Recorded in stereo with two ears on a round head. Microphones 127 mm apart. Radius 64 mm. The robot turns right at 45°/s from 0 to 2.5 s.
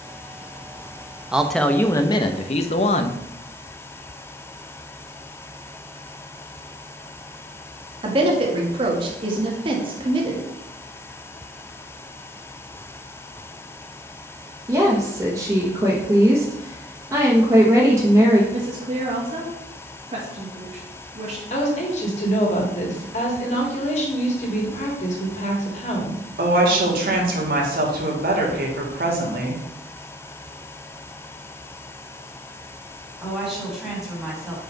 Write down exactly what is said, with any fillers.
I'll tell you in a minute if he's the one. A benefit reproach is an offense committed. Yes, said she, quite pleased. I am quite ready to marry Missus Clear also? Questioned Booch. I was anxious to know about this, as inoculation used to be the practice with packs of hounds. Oh, I shall transfer myself to a better paper presently. Oh, I shall transfer myself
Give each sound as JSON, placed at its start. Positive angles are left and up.
{"t": 1.3, "sound": "a man speaking", "azimuth_deg": -10, "distance_m": 0.7}
{"t": 8.0, "sound": "a woman speaking", "side_deg": -35, "distance_m": 1.7}
{"t": 14.7, "sound": "a woman speaking", "side_deg": -20, "distance_m": 1.1}
{"t": 18.5, "sound": "a woman speaking", "side_deg": -40, "distance_m": 1.9}
{"t": 21.5, "sound": "a woman speaking", "side_deg": 50, "distance_m": 2.5}
{"t": 26.4, "sound": "a woman speaking", "side_deg": -70, "distance_m": 2.0}
{"t": 33.2, "sound": "a woman speaking", "side_deg": -5, "distance_m": 3.0}